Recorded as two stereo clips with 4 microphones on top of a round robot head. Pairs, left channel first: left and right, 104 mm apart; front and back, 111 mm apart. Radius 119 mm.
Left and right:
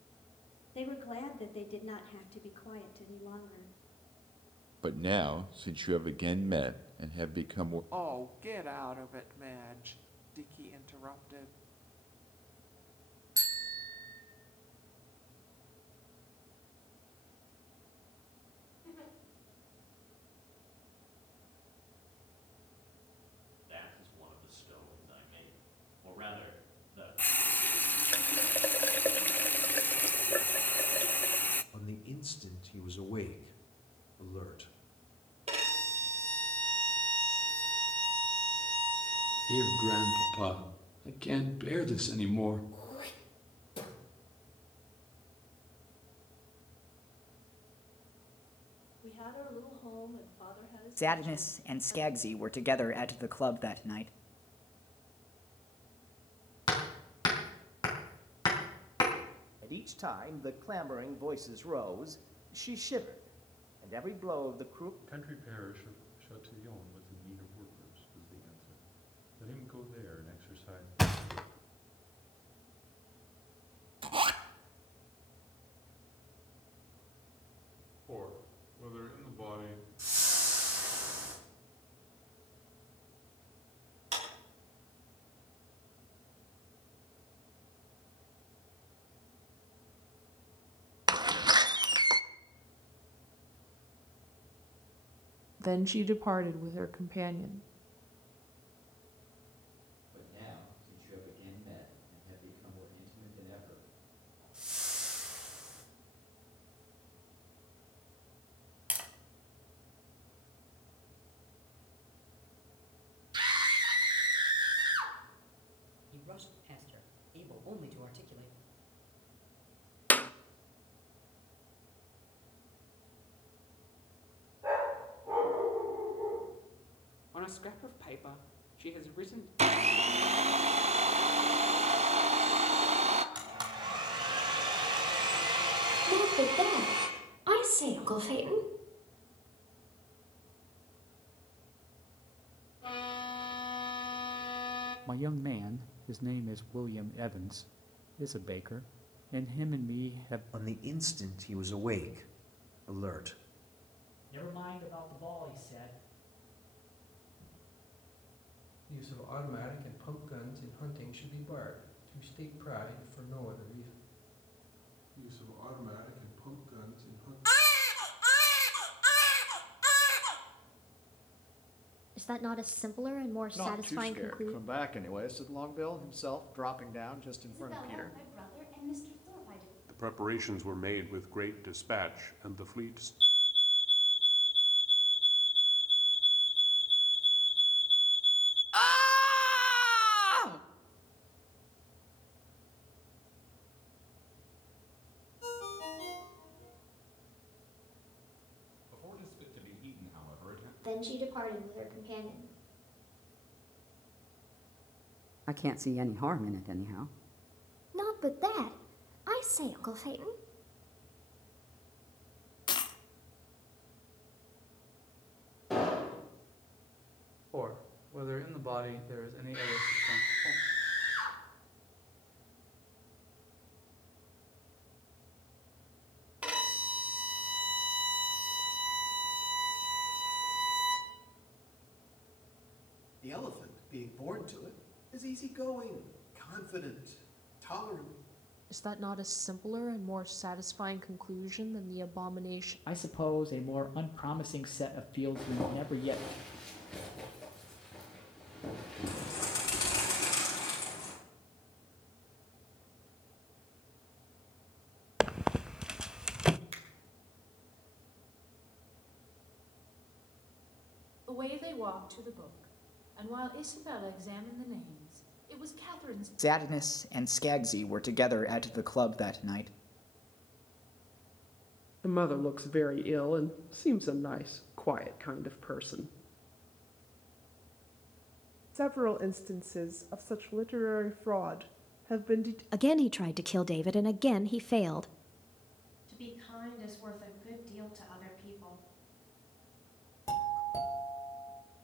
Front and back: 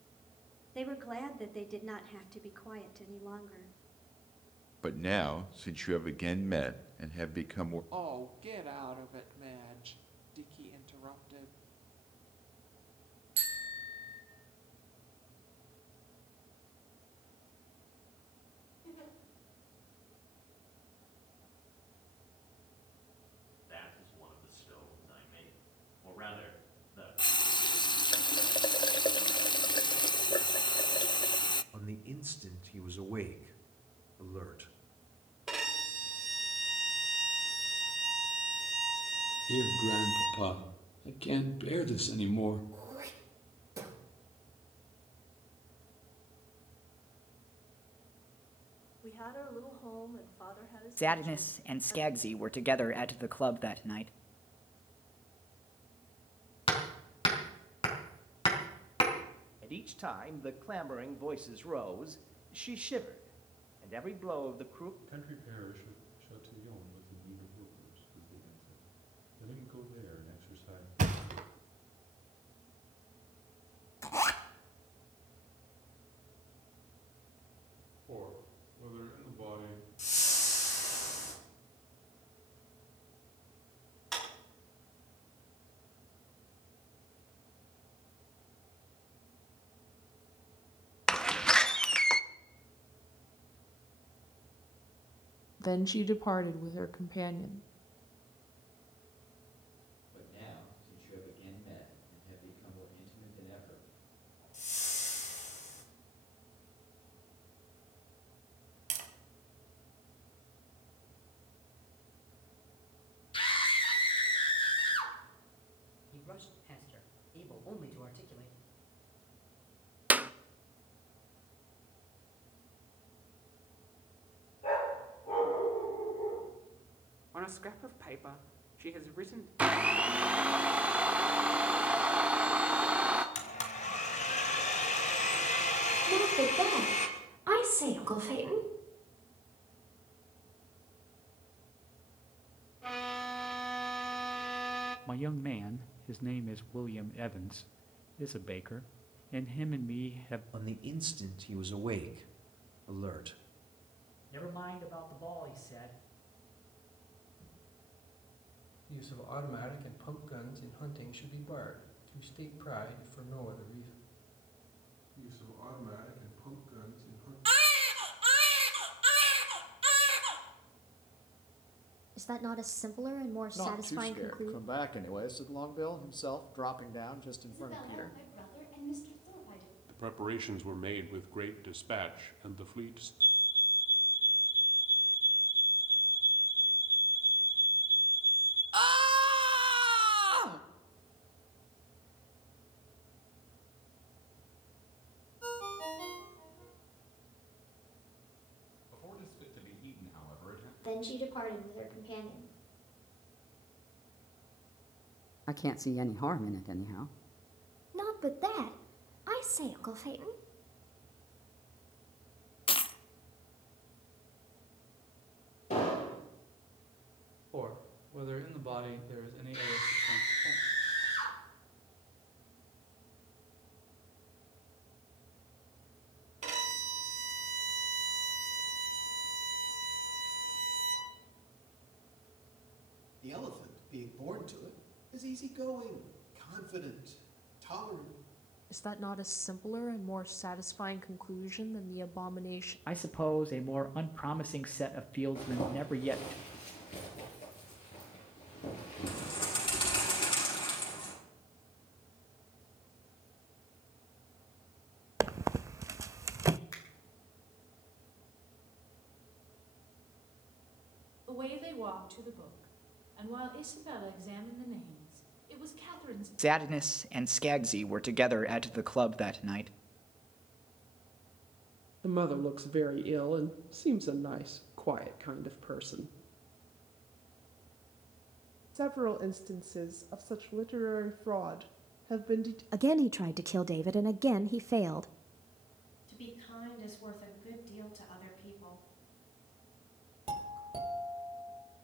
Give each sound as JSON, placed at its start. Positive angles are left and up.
{"t": 0.8, "sound": "a woman speaking", "azimuth_deg": 85, "distance_m": 2.0}
{"t": 4.8, "sound": "a man speaking", "azimuth_deg": -85, "distance_m": 0.7}
{"t": 7.9, "sound": "a woman speaking", "azimuth_deg": -160, "distance_m": 1.6}
{"t": 13.4, "sound": "a bicycle bell", "azimuth_deg": -145, "distance_m": 3.0}
{"t": 18.8, "sound": "a giggle", "azimuth_deg": 15, "distance_m": 6.5}
{"t": 23.7, "sound": "a man speaking", "azimuth_deg": -70, "distance_m": 7.0}
{"t": 27.2, "sound": "a running tap", "azimuth_deg": 25, "distance_m": 0.5}
{"t": 31.7, "sound": "a man speaking", "azimuth_deg": 110, "distance_m": 2.0}
{"t": 35.5, "sound": "a violin", "azimuth_deg": -95, "distance_m": 3.0}
{"t": 39.5, "sound": "a man speaking", "azimuth_deg": 10, "distance_m": 2.0}
{"t": 42.7, "sound": "throat clearing", "azimuth_deg": 120, "distance_m": 5.5}
{"t": 49.0, "sound": "a woman speaking", "azimuth_deg": 65, "distance_m": 2.5}
{"t": 51.0, "sound": "a man speaking", "azimuth_deg": 55, "distance_m": 0.8}
{"t": 56.7, "sound": "hammering", "azimuth_deg": 35, "distance_m": 4.5}
{"t": 59.6, "sound": "a man speaking", "azimuth_deg": -110, "distance_m": 1.3}
{"t": 65.0, "sound": "a man speaking", "azimuth_deg": -165, "distance_m": 4.0}
{"t": 71.0, "sound": "a thud", "azimuth_deg": 180, "distance_m": 1.2}
{"t": 74.0, "sound": "a zipper", "azimuth_deg": -65, "distance_m": 0.8}
{"t": 78.1, "sound": "a man speaking", "azimuth_deg": -175, "distance_m": 7.0}
{"t": 80.0, "sound": "a whoosh", "azimuth_deg": -25, "distance_m": 3.5}
{"t": 84.1, "sound": "a clap", "azimuth_deg": -90, "distance_m": 6.5}
{"t": 91.1, "sound": "a door slam", "azimuth_deg": -85, "distance_m": 0.7}
{"t": 95.6, "sound": "a woman speaking", "azimuth_deg": -40, "distance_m": 0.7}
{"t": 100.1, "sound": "a man speaking", "azimuth_deg": -40, "distance_m": 9.0}
{"t": 104.5, "sound": "a whoosh", "azimuth_deg": -10, "distance_m": 2.5}
{"t": 108.9, "sound": "tapping", "azimuth_deg": -165, "distance_m": 1.9}
{"t": 113.3, "sound": "a scream", "azimuth_deg": -45, "distance_m": 1.8}
{"t": 116.1, "sound": "a man speaking", "azimuth_deg": -75, "distance_m": 3.0}
{"t": 120.1, "sound": "a clap", "azimuth_deg": 130, "distance_m": 0.7}
{"t": 124.6, "sound": "a dog barking", "azimuth_deg": -25, "distance_m": 6.0}
{"t": 127.3, "sound": "a woman speaking", "azimuth_deg": 110, "distance_m": 2.0}
{"t": 129.6, "sound": "a blender", "azimuth_deg": -100, "distance_m": 0.7}
{"t": 133.3, "sound": "a blender", "azimuth_deg": -30, "distance_m": 1.2}
{"t": 136.1, "sound": "a woman speaking", "azimuth_deg": -115, "distance_m": 3.5}
{"t": 142.8, "sound": "a violin", "azimuth_deg": 85, "distance_m": 1.6}
{"t": 145.1, "sound": "a man speaking", "azimuth_deg": -75, "distance_m": 0.7}
{"t": 150.5, "sound": "a man speaking", "azimuth_deg": -145, "distance_m": 1.5}
{"t": 154.3, "sound": "a man speaking", "azimuth_deg": 50, "distance_m": 7.0}
{"t": 157.4, "sound": "a whoosh", "azimuth_deg": -100, "distance_m": 5.0}
{"t": 158.9, "sound": "a man speaking", "azimuth_deg": 40, "distance_m": 3.0}
{"t": 165.2, "sound": "a man speaking", "azimuth_deg": -125, "distance_m": 7.0}
{"t": 167.4, "sound": "a baby crying", "azimuth_deg": 150, "distance_m": 1.7}
{"t": 172.2, "sound": "a woman speaking", "azimuth_deg": -155, "distance_m": 1.1}
{"t": 173.6, "sound": "a man speaking", "azimuth_deg": 15, "distance_m": 1.5}
{"t": 177.5, "sound": "a woman speaking", "azimuth_deg": -5, "distance_m": 5.0}
{"t": 179.9, "sound": "a man speaking", "azimuth_deg": -145, "distance_m": 1.4}
{"t": 183.2, "sound": "a fire alarm", "azimuth_deg": 170, "distance_m": 2.0}
{"t": 188.7, "sound": "a scream", "azimuth_deg": 165, "distance_m": 1.0}
{"t": 195.4, "sound": "a ringtone", "azimuth_deg": 75, "distance_m": 2.5}
{"t": 198.9, "sound": "a man speaking", "azimuth_deg": -55, "distance_m": 4.0}
{"t": 200.8, "sound": "a woman speaking", "azimuth_deg": -45, "distance_m": 3.5}
{"t": 205.5, "sound": "a man speaking", "azimuth_deg": -40, "distance_m": 0.7}
{"t": 207.9, "sound": "a woman speaking", "azimuth_deg": -135, "distance_m": 1.2}
{"t": 212.7, "sound": "a dropped coin", "azimuth_deg": 40, "distance_m": 0.6}
{"t": 215.7, "sound": "an explosion", "azimuth_deg": 0, "distance_m": 8.0}
{"t": 217.5, "sound": "a man speaking", "azimuth_deg": -150, "distance_m": 2.5}
{"t": 219.5, "sound": "a scream", "azimuth_deg": 15, "distance_m": 7.5}
{"t": 226.4, "sound": "a violin", "azimuth_deg": -165, "distance_m": 3.0}
{"t": 233.2, "sound": "a man speaking", "azimuth_deg": 155, "distance_m": 5.5}
{"t": 238.7, "sound": "a woman speaking", "azimuth_deg": -55, "distance_m": 0.8}
{"t": 242.9, "sound": "a man speaking", "azimuth_deg": 75, "distance_m": 1.0}
{"t": 245.3, "sound": "a zipper", "azimuth_deg": 5, "distance_m": 6.0}
{"t": 249.1, "sound": "a bird", "azimuth_deg": 35, "distance_m": 7.0}
{"t": 255.2, "sound": "a squeak", "azimuth_deg": -165, "distance_m": 0.5}
{"t": 256.7, "sound": "a finger snap", "azimuth_deg": -65, "distance_m": 2.5}
{"t": 261.3, "sound": "a woman speaking", "azimuth_deg": -140, "distance_m": 4.0}
{"t": 266.4, "sound": "a man speaking", "azimuth_deg": 100, "distance_m": 0.8}
{"t": 272.0, "sound": "a woman speaking", "azimuth_deg": 165, "distance_m": 1.0}
{"t": 278.8, "sound": "a woman speaking", "azimuth_deg": -150, "distance_m": 0.8}
{"t": 282.7, "sound": "a woman speaking", "azimuth_deg": 175, "distance_m": 0.5}
{"t": 286.1, "sound": "a woman speaking", "azimuth_deg": 5, "distance_m": 6.5}
{"t": 290.3, "sound": "a doorbell", "azimuth_deg": 145, "distance_m": 4.5}